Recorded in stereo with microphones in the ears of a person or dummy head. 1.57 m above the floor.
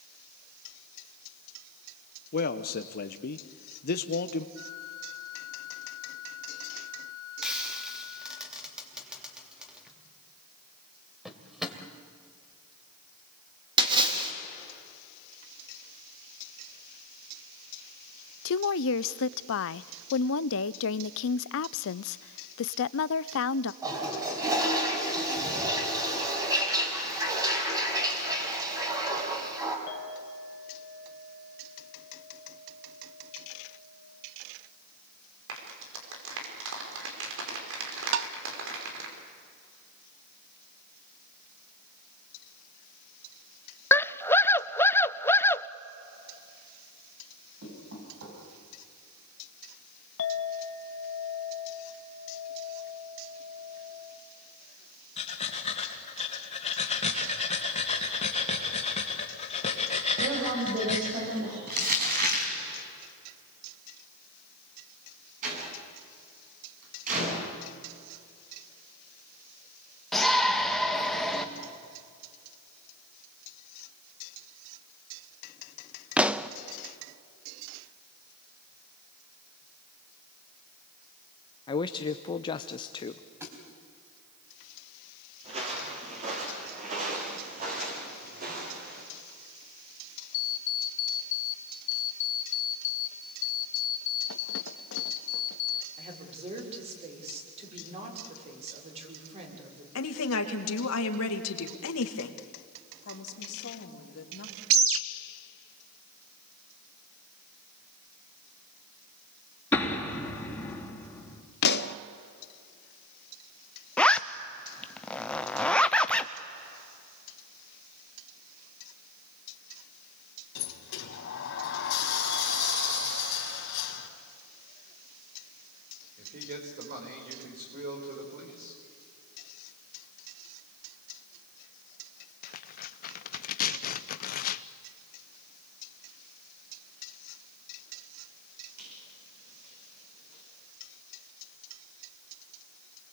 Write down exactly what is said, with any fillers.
Well, said Fledgeby, this won't do. Two more years slipped by, when one day, during the king's absence, the stepmother found... I wish to do full justice to. I have observed his face to be not the face of a true friend of the... Anything I can do, I am ready to do. Anything. Promise me solemnly that nothing... If he gets the money, you can squeal to the police.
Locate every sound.
2.3 s a man speaking: 55° left (ahead or behind), 1.1 m
4.5 s a flute: 60° left (ahead or behind), 3.5 m
7.4 s frying: 5° right (ahead or behind), 3 m
11.2 s a drawer: centre (ahead or behind), 2.5 m
13.8 s a splash: 30° right (ahead or behind), 3 m
18.4 s a woman speaking: 70° left (ahead or behind), 0.5 m
23.8 s a toilet flushing: 20° right (ahead or behind), 4.5 m
29.9 s a clink: 15° right (ahead or behind), 4.5 m
35.5 s a clap: 75° right (ahead or behind), 5 m
38.1 s tapping: 70° right (ahead or behind), 0.6 m
43.9 s a scream: 15° left (ahead or behind), 0.5 m
47.6 s knocking: 70° right (ahead or behind), 7 m
50.2 s a clink: 75° left (ahead or behind), 1.6 m
55.2 s breathing: 40° left (ahead or behind), 2.5 m
60.2 s a woman speaking: 50° right (ahead or behind), 9 m
61.7 s crumpling: 50° right (ahead or behind), 4.5 m
65.4 s a door slam: 45° right (ahead or behind), 8.5 m
70.1 s a shout: 5° left (ahead or behind), 1.7 m
76.2 s a pop: 5° right (ahead or behind), 0.5 m
81.7 s a man speaking: 25° left (ahead or behind), 0.7 m
83.4 s a thud: 10° right (ahead or behind), 4 m
85.4 s footsteps: 35° right (ahead or behind), 5.5 m; by 89.0 s 55° right (ahead or behind), 7 m
90.3 s an alarm clock: 65° left (ahead or behind), 1.3 m
96.0 s a woman speaking: 35° right (ahead or behind), 5.5 m
100.0 s a woman speaking: 85° left, 2 m
103.0 s a woman speaking: 65° left (ahead or behind), 3.5 m
104.7 s a bird: 65° right (ahead or behind), 0.7 m
109.7 s an explosion: 10° left (ahead or behind), 3.5 m
111.6 s a pop: 60° left (ahead or behind), 0.8 m
114.0 s a zipper: 10° left (ahead or behind), 0.7 m
120.5 s a sliding door: 65° left (ahead or behind), 3 m
126.2 s a man speaking: 45° right (ahead or behind), 5.5 m
132.4 s tearing paper: 50° left (ahead or behind), 0.6 m
138.8 s a squeak: 55° right (ahead or behind), 9 m